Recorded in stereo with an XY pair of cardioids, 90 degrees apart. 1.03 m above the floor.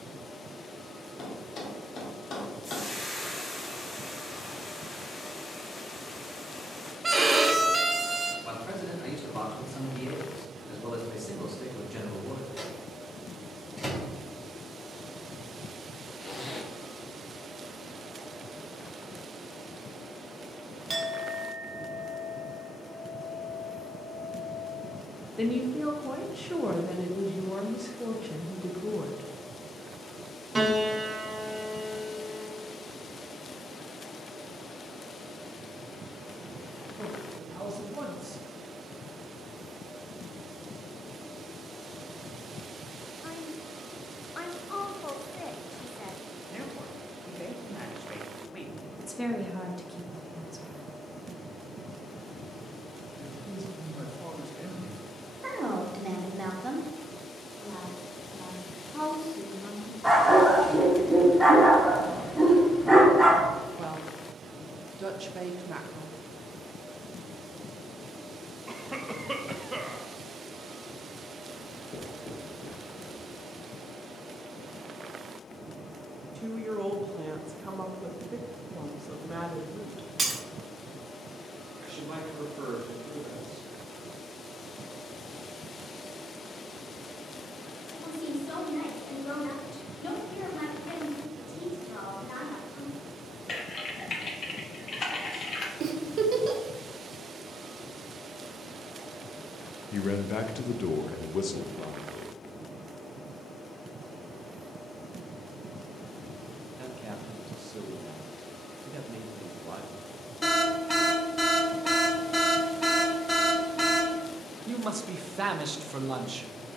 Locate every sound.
1.2 s a thud: 70° left, 1.2 m
2.6 s frying: 25° left, 1.9 m
7.0 s a violin: 25° right, 0.6 m
8.4 s a man speaking: 5° left, 1.5 m
12.6 s a microwave: straight ahead, 1.5 m
16.2 s a zipper: 35° left, 0.9 m
20.9 s a clink: 35° right, 1.0 m
25.4 s a woman speaking: 15° left, 0.7 m
30.6 s a piano: 25° right, 0.8 m
37.0 s a man speaking: 25° right, 1.1 m
43.2 s a woman speaking: 30° left, 0.6 m
46.5 s a man speaking: 5° left, 1.3 m
49.0 s a woman speaking: 10° left, 0.9 m
53.2 s a man speaking: straight ahead, 1.1 m
55.4 s a woman speaking: 30° right, 1.2 m
57.6 s a woman speaking: 15° left, 1.6 m
60.0 s a dog barking: straight ahead, 1.4 m
63.8 s a woman speaking: 50° right, 0.6 m
68.7 s a cough: 15° right, 0.7 m
71.6 s writing: 40° left, 1.4 m
76.3 s a woman speaking: 15° right, 0.9 m
80.2 s breaking glass: 45° right, 1.2 m
81.8 s a man speaking: 70° right, 1.1 m
87.9 s a woman speaking: 60° left, 2 m
93.5 s typing on a keyboard: 50° left, 1.1 m
95.8 s a giggle: 70° right, 0.7 m
99.9 s a man speaking: 65° left, 0.5 m
106.8 s a man speaking: 45° right, 0.7 m
110.4 s an alarm: 10° left, 0.9 m
114.7 s a man speaking: 40° right, 0.6 m